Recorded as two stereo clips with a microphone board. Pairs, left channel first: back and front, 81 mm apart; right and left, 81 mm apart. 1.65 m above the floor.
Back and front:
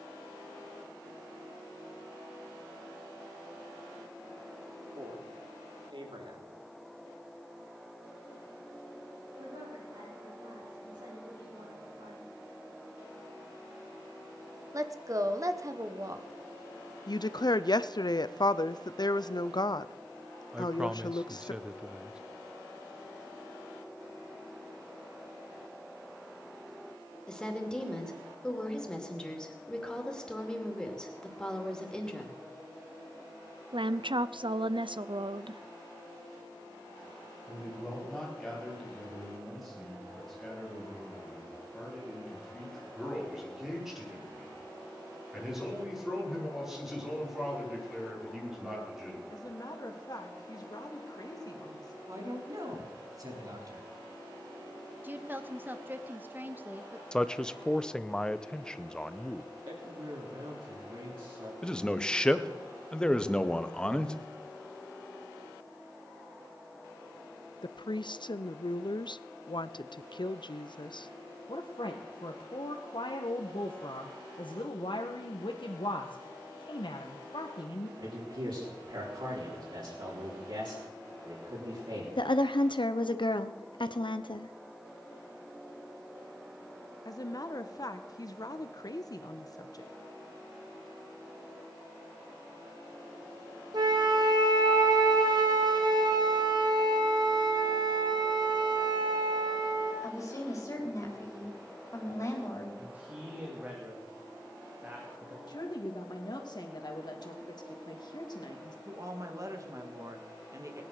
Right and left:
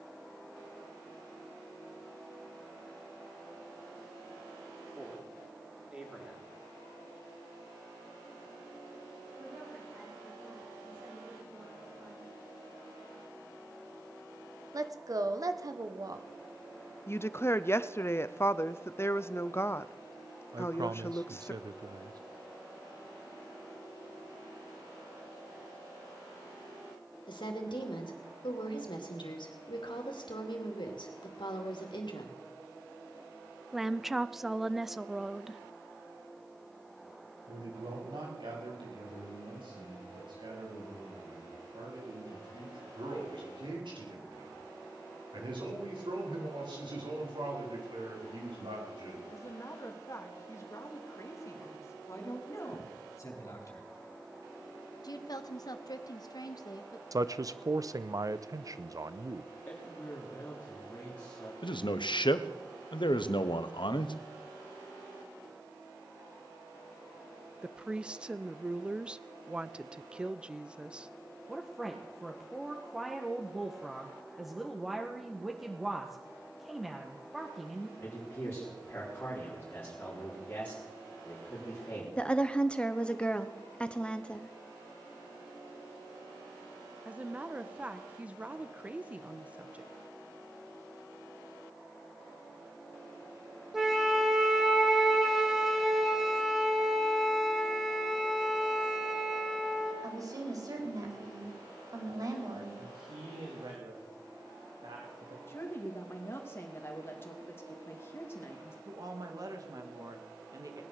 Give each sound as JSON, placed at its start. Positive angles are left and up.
{"t": 5.0, "sound": "a man speaking", "azimuth_deg": 10, "distance_m": 3.0}
{"t": 9.4, "sound": "a woman speaking", "azimuth_deg": 30, "distance_m": 5.5}
{"t": 14.7, "sound": "a woman speaking", "azimuth_deg": 45, "distance_m": 1.2}
{"t": 17.1, "sound": "a woman speaking", "azimuth_deg": -150, "distance_m": 0.6}
{"t": 20.5, "sound": "a man speaking", "azimuth_deg": 75, "distance_m": 0.6}
{"t": 27.3, "sound": "a woman speaking", "azimuth_deg": -100, "distance_m": 2.5}
{"t": 33.7, "sound": "a woman speaking", "azimuth_deg": 5, "distance_m": 0.5}
{"t": 37.5, "sound": "a man speaking", "azimuth_deg": 95, "distance_m": 7.5}
{"t": 43.0, "sound": "a man speaking", "azimuth_deg": 85, "distance_m": 5.5}
{"t": 49.3, "sound": "a woman speaking", "azimuth_deg": -140, "distance_m": 2.5}
{"t": 52.1, "sound": "a man speaking", "azimuth_deg": -40, "distance_m": 4.0}
{"t": 55.0, "sound": "a woman speaking", "azimuth_deg": -65, "distance_m": 1.2}
{"t": 57.1, "sound": "a man speaking", "azimuth_deg": 100, "distance_m": 0.7}
{"t": 59.7, "sound": "a man speaking", "azimuth_deg": -25, "distance_m": 3.0}
{"t": 61.6, "sound": "a man speaking", "azimuth_deg": -100, "distance_m": 1.0}
{"t": 67.6, "sound": "a woman speaking", "azimuth_deg": 165, "distance_m": 0.6}
{"t": 71.5, "sound": "a woman speaking", "azimuth_deg": 175, "distance_m": 1.2}
{"t": 78.0, "sound": "a man speaking", "azimuth_deg": -20, "distance_m": 4.0}
{"t": 82.2, "sound": "a woman speaking", "azimuth_deg": -165, "distance_m": 1.0}
{"t": 87.0, "sound": "a woman speaking", "azimuth_deg": 160, "distance_m": 0.8}
{"t": 93.7, "sound": "a flute", "azimuth_deg": 5, "distance_m": 2.0}
{"t": 100.0, "sound": "a woman speaking", "azimuth_deg": 130, "distance_m": 4.0}
{"t": 102.8, "sound": "a man speaking", "azimuth_deg": 70, "distance_m": 2.5}
{"t": 105.5, "sound": "a woman speaking", "azimuth_deg": -150, "distance_m": 2.5}
{"t": 108.8, "sound": "a woman speaking", "azimuth_deg": 50, "distance_m": 2.0}